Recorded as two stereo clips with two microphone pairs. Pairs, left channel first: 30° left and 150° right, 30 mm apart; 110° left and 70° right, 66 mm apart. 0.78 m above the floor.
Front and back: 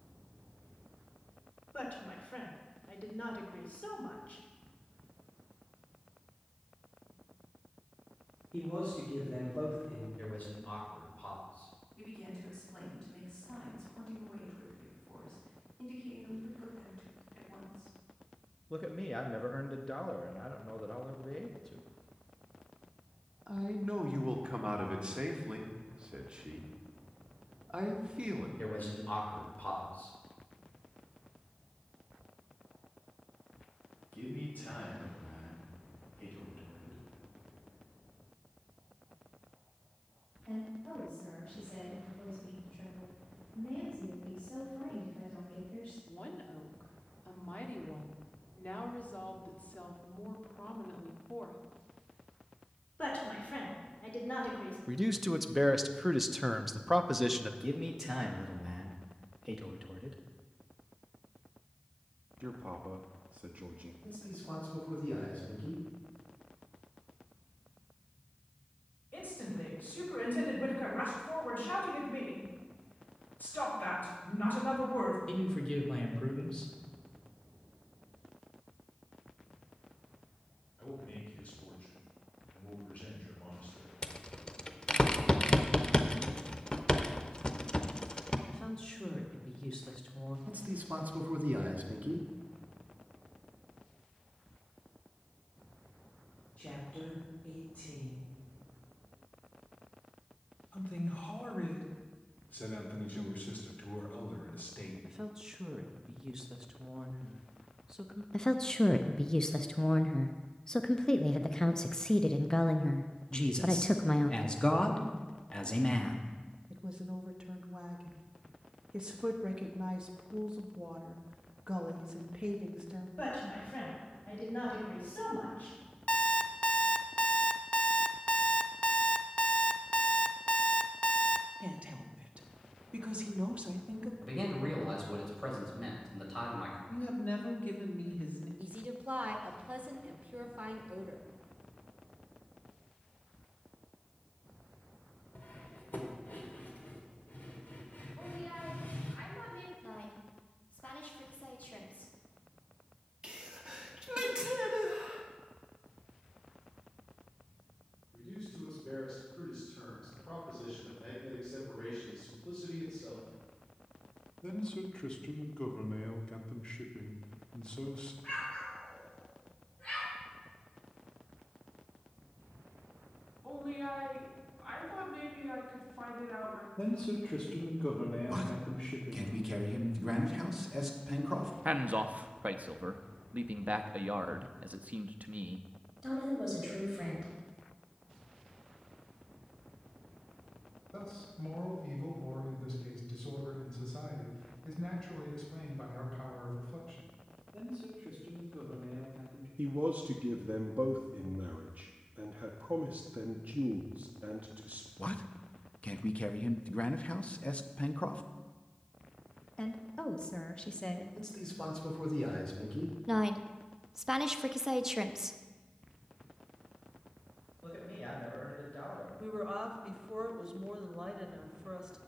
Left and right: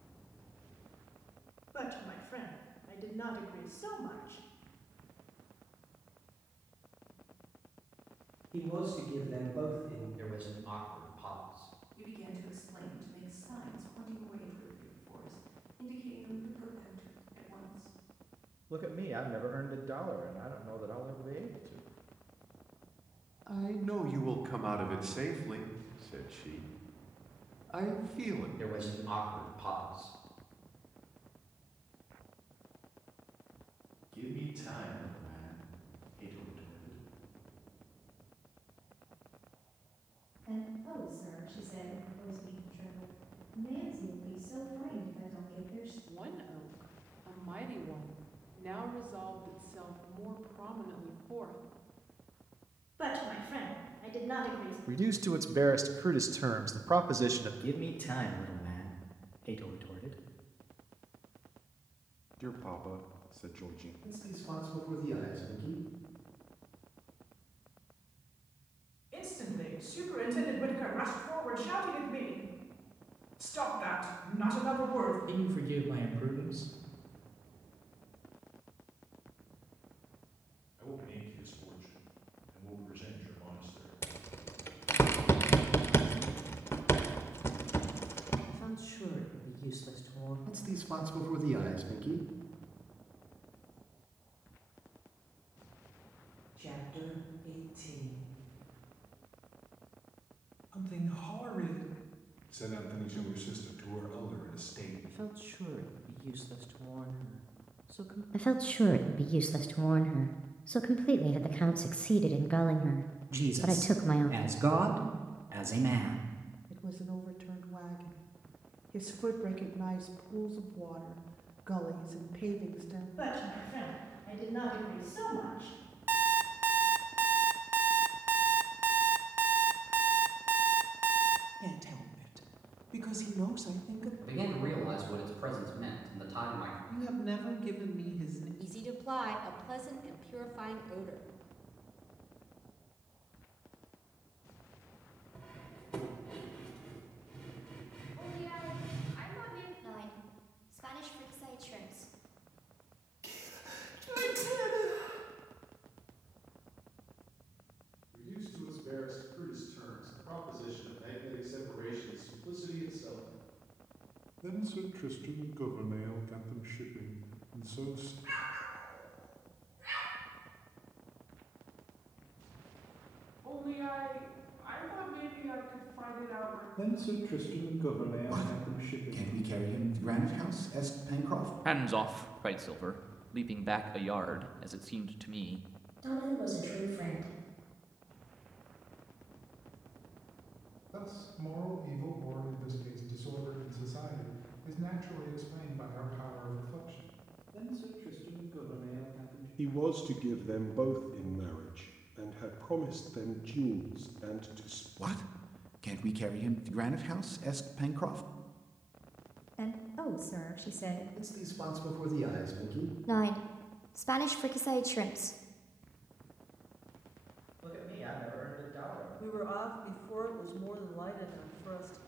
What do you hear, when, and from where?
1.7 s a woman speaking: 60° left, 2 m
8.5 s a man speaking: 10° right, 2 m
10.2 s a man speaking: straight ahead, 3 m
11.9 s a woman speaking: 35° right, 5.5 m
18.7 s a man speaking: 35° right, 0.7 m
23.5 s a man speaking: 145° right, 1.1 m
28.6 s a man speaking: 5° left, 2 m
34.1 s a man speaking: 5° left, 5 m
40.5 s a woman speaking: 20° right, 4 m
46.1 s a woman speaking: 5° right, 1.4 m
53.0 s a woman speaking: 5° right, 2.5 m
54.9 s a man speaking: 60° right, 0.6 m
57.6 s a man speaking: 120° left, 0.9 m
62.4 s a man speaking: 165° right, 0.6 m
64.0 s a man speaking: 10° right, 4.5 m
69.1 s a woman speaking: 20° left, 4 m
75.3 s a man speaking: 35° right, 1.8 m
80.8 s a man speaking: 10° right, 3.5 m
84.0 s a rattle: 75° left, 0.6 m
88.5 s a woman speaking: 85° left, 1.8 m
90.5 s a man speaking: 135° right, 1.4 m
96.6 s a woman speaking: 5° right, 3 m
100.7 s a man speaking: 40° left, 2 m
105.0 s a woman speaking: 85° right, 1.0 m
108.3 s a woman speaking: 60° left, 0.5 m
113.3 s a man speaking: 25° right, 0.9 m
116.7 s a woman speaking: 110° right, 0.9 m
123.2 s a woman speaking: 45° left, 3 m
126.1 s an alarm clock: 15° right, 0.6 m
131.6 s a woman speaking: 100° right, 1.2 m
134.2 s a man speaking: 50° right, 3.5 m
136.9 s a woman speaking: 30° left, 1.7 m
138.6 s a woman speaking: 145° right, 1.0 m
145.3 s cutlery clinking: 35° left, 1.6 m
148.2 s a woman speaking: 20° left, 5.5 m
149.8 s a woman speaking: 15° left, 2 m
153.2 s a sneeze: 90° right, 1.9 m
158.1 s a man speaking: 40° right, 3 m
164.4 s a man speaking: 30° right, 1.3 m
168.2 s an explosion: 25° right, 2.5 m
173.4 s a woman speaking: 50° right, 4 m
176.8 s a man speaking: 70° left, 1.2 m
178.3 s a man speaking: 65° right, 1.6 m
181.7 s a man speaking: 160° right, 0.6 m
186.0 s a woman speaking: 70° right, 3.5 m
190.9 s a man speaking: 45° right, 3.5 m
197.5 s a man speaking: 85° right, 2 m
199.6 s a man speaking: 140° right, 0.7 m
205.0 s a man speaking: 20° left, 0.6 m
209.6 s a woman speaking: 70° left, 0.9 m
211.2 s a man speaking: 40° right, 2 m
213.1 s a woman speaking: 130° left, 0.6 m
217.6 s a man speaking: 10° right, 4 m
219.2 s a woman speaking: 135° left, 1.2 m